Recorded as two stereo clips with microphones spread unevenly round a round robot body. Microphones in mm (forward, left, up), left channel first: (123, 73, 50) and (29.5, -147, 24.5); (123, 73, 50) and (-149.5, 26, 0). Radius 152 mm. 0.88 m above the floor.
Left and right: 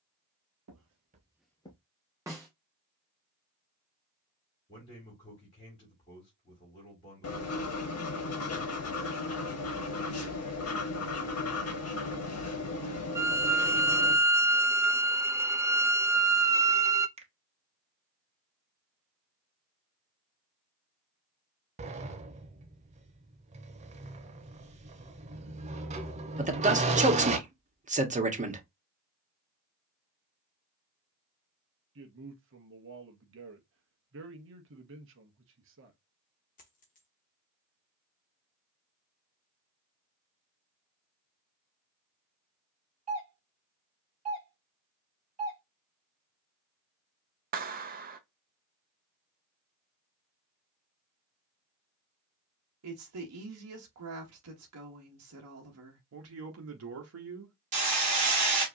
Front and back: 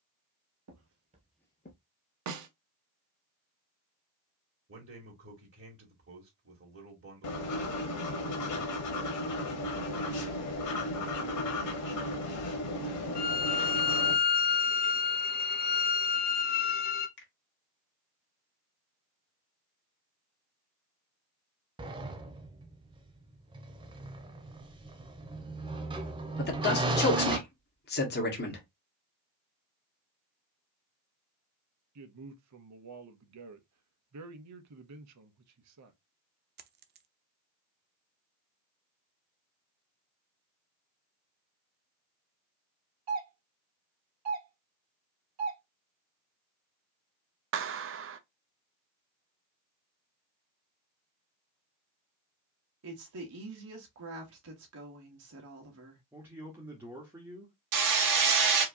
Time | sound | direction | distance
0.7 | footsteps | 135° right | 1.2 m
2.3 | a snare drum | 165° left | 1.1 m
4.7 | a man speaking | 140° left | 2.5 m
7.2 | writing | 40° left | 1.5 m
13.2 | a violin | 45° right | 0.6 m
17.2 | a finger snap | 50° right | 1.4 m
21.8 | a sliding door | 95° right | 0.6 m
26.4 | a man speaking | 55° right | 1.5 m
31.9 | a man speaking | 150° right | 0.9 m
36.6 | a dropped coin | 130° left | 0.7 m
43.1 | a doorbell | 170° right | 2.5 m
47.5 | a clap | 155° right | 0.6 m
52.8 | a woman speaking | 135° right | 1.1 m
56.1 | a man speaking | 90° right | 1.1 m
57.7 | hammering | 175° right | 2 m